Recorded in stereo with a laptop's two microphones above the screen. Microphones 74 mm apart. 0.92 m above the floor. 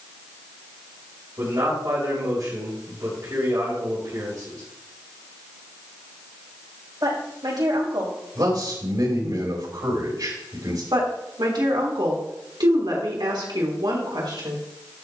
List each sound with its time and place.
1.4 s a man speaking: 65° right (ahead or behind), 4 m
7.0 s a woman speaking: 70° right (ahead or behind), 5 m
8.3 s a man speaking: 55° right (ahead or behind), 4 m
10.9 s a woman speaking: 75° right (ahead or behind), 3 m